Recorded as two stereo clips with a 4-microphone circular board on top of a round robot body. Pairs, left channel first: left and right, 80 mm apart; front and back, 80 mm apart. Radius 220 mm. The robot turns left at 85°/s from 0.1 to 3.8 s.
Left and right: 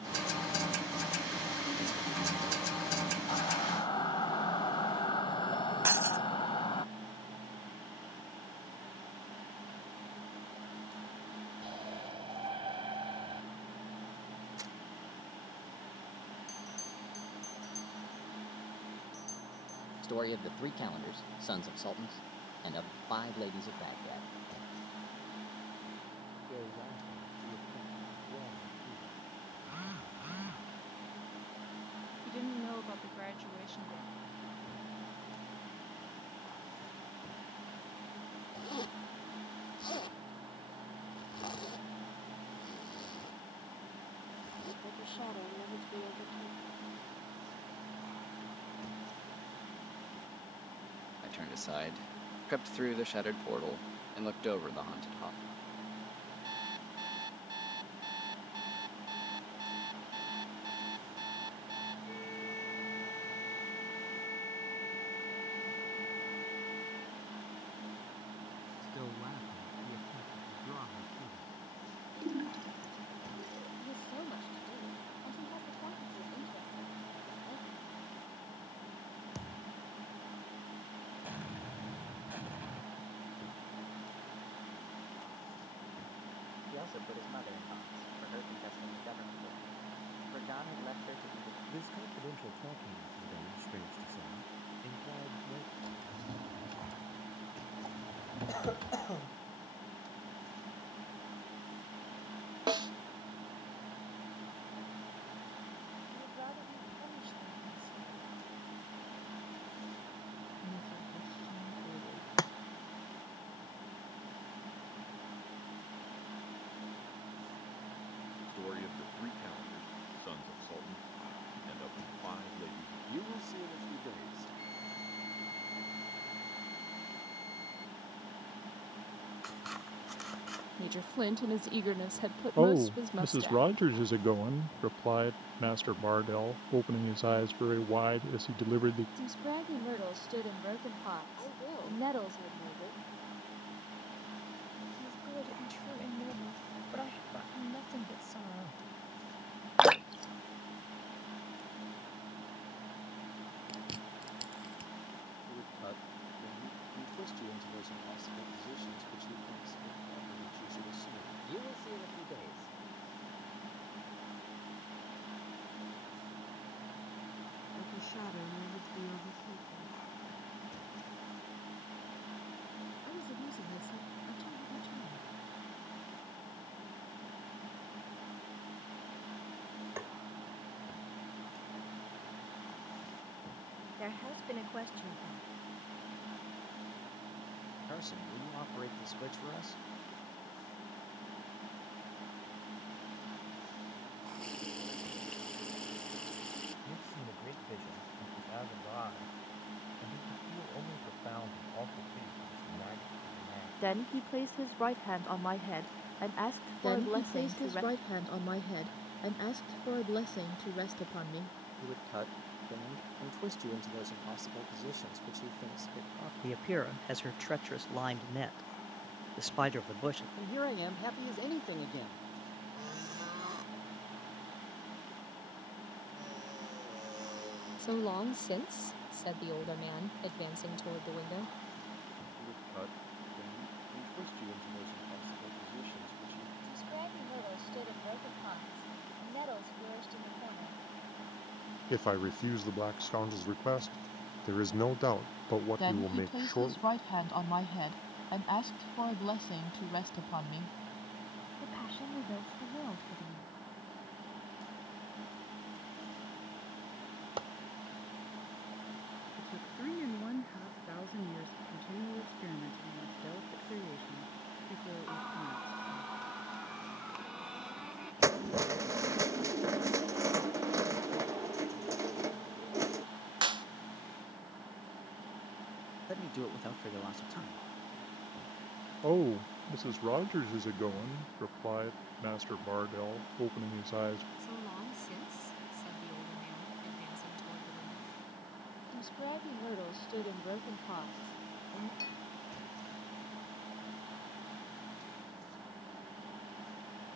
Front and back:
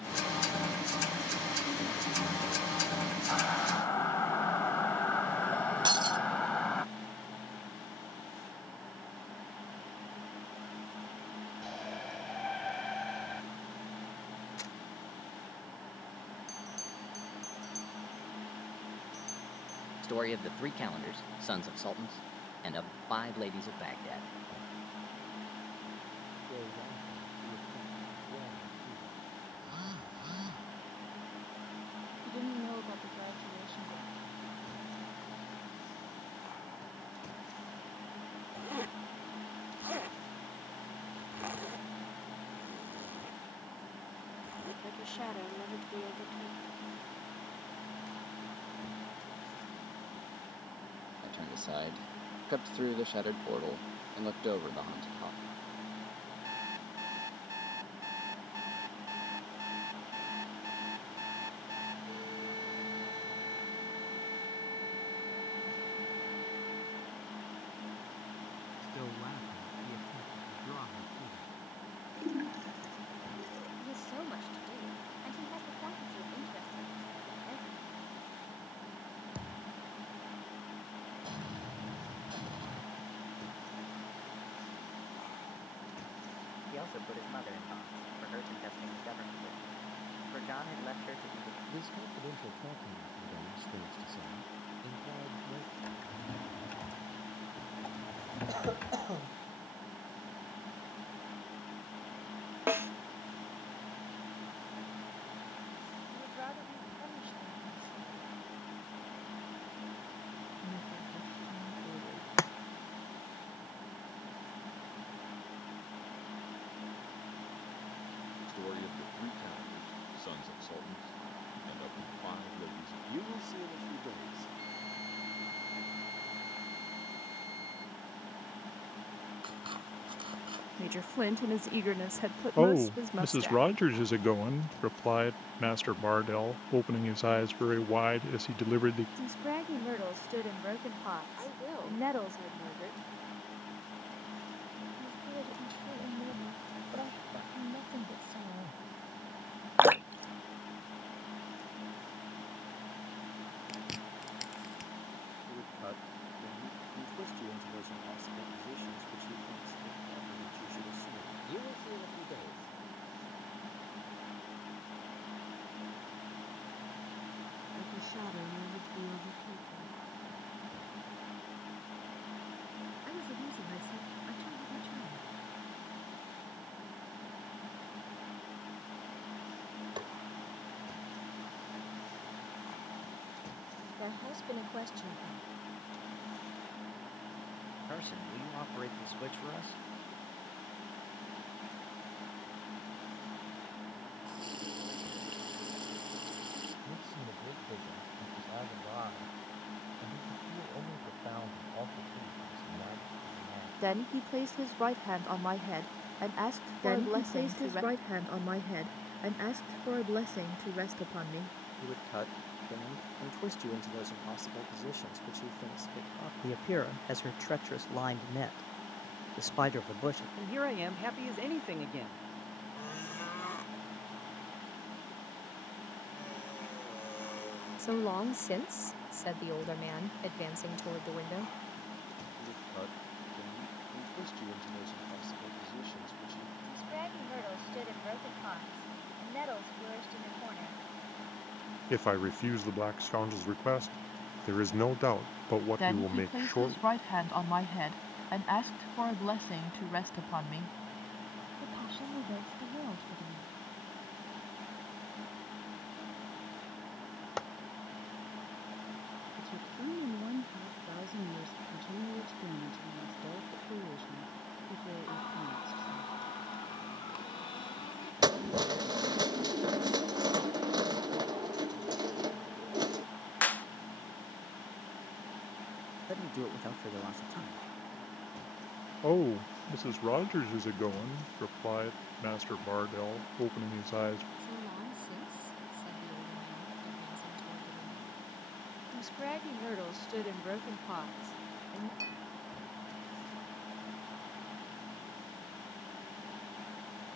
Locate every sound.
3.3 s a siren: 95° left; by 6.8 s 80° left
5.8 s breaking glass: 155° right
11.6 s a shout: 85° right
14.6 s crumpling: 45° right
16.5 s a bell: 135° left
20.0 s a man speaking: 75° left
26.4 s a man speaking: 160° right
29.5 s a phone buzzing: 160° right
32.2 s a woman speaking: straight behind
38.5 s a zipper: 115° left
44.8 s a woman speaking: 85° left
51.2 s a man speaking: straight behind
56.4 s an alarm clock: 130° right
62.0 s a violin: 150° left
68.8 s a man speaking: 45° right
72.1 s a splash: 125° right
73.8 s a woman speaking: 95° left
79.3 s a thud: straight behind
81.2 s an explosion: 160° right
86.7 s a man speaking: 65° right
91.7 s a man speaking: 155° right
95.8 s a drawer: 70° right
98.5 s a cough: 140° left
102.7 s a snare drum: 120° right
106.1 s a woman speaking: 105° right
110.6 s a woman speaking: 70° left
112.4 s chopping: 50° left
118.5 s a man speaking: 20° left
123.1 s a man speaking: 140° right
124.6 s a flute: 135° left
129.4 s scissors: straight behind
130.8 s a woman speaking: 120° right
132.6 s a man speaking: 85° right
139.2 s a woman speaking: 120° right
141.4 s a woman speaking: 105° left
145.0 s a woman speaking: 175° left
149.8 s dripping: 160° right
153.7 s chewing: 95° right
155.5 s a man speaking: 120° left
161.5 s a man speaking: 5° right
167.8 s a woman speaking: 140° left
173.1 s a woman speaking: 110° left
180.0 s tapping: 155° right
184.0 s a woman speaking: 160° right
187.9 s a man speaking: 65° left
194.3 s a running tap: 170° left
196.8 s a man speaking: 150° left
203.8 s a woman speaking: 140° left
206.8 s a woman speaking: 125° left
211.8 s a man speaking: 50° right
216.4 s a man speaking: 5° right
220.4 s a man speaking: 115° left
222.8 s a squeak: 60° right
227.8 s a woman speaking: 60° left
232.4 s a man speaking: 25° right
236.6 s a woman speaking: 105° right
241.9 s a man speaking: 60° left
245.8 s a woman speaking: 70° left
251.6 s a woman speaking: 165° left
257.4 s chopping: 85° right
259.4 s a woman speaking: 160° left
265.1 s singing: 10° right
268.2 s keys jangling: 145° right
273.4 s a clap: 70° right
276.1 s a man speaking: 165° left
279.0 s a man speaking: 50° right
284.4 s a woman speaking: 170° left
288.9 s a woman speaking: 95° left
292.0 s a clink: 130° left